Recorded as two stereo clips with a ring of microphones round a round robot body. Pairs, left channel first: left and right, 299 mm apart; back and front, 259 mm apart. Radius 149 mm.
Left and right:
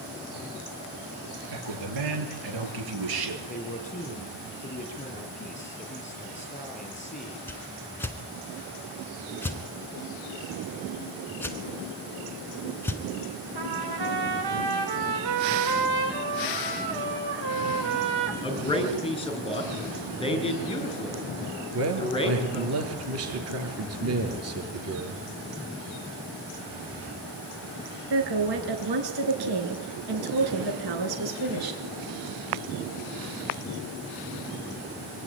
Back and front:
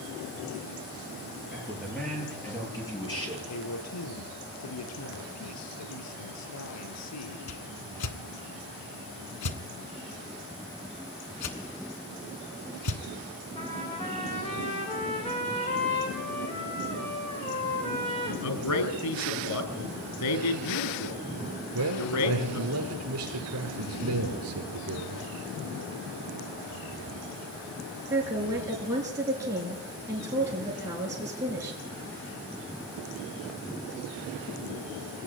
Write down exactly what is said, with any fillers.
I put them in, I don't give you a shit. World War Two, for the eternal peace against the swelling sea. A great piece of luck. They did beautifully. Well, great. I have left Mister Crafton's mail secretary. Herco went at once to the king and told him the palace was finished.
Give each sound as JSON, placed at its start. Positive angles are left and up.
{"t": 1.5, "sound": "a man speaking", "azimuth_deg": -90, "distance_m": 8.0}
{"t": 3.5, "sound": "a man speaking", "azimuth_deg": 160, "distance_m": 7.0}
{"t": 7.5, "sound": "a whoosh", "azimuth_deg": 175, "distance_m": 2.5}
{"t": 13.6, "sound": "a trumpet", "azimuth_deg": -105, "distance_m": 4.0}
{"t": 18.4, "sound": "a man speaking", "azimuth_deg": 165, "distance_m": 5.0}
{"t": 21.7, "sound": "a man speaking", "azimuth_deg": -45, "distance_m": 5.0}
{"t": 28.1, "sound": "a woman speaking", "azimuth_deg": -80, "distance_m": 5.5}